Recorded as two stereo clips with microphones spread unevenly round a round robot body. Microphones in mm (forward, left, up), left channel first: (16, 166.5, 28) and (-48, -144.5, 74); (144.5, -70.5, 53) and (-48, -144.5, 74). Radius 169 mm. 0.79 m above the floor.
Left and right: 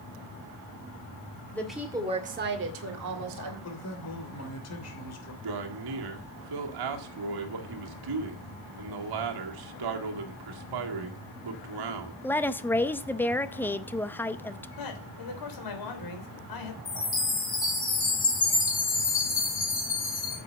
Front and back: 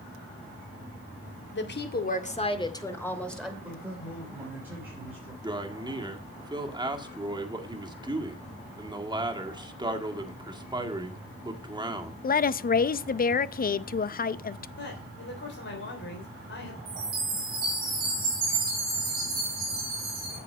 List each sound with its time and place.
1.5 s a woman speaking: 5° right, 2 m; by 3.5 s 70° right, 3 m
3.6 s a man speaking: 115° left, 3.5 m
5.4 s a man speaking: 85° right, 2 m
12.2 s a woman speaking: 5° left, 0.6 m
14.8 s a man speaking: 65° left, 3 m
16.9 s a chime: 140° left, 4 m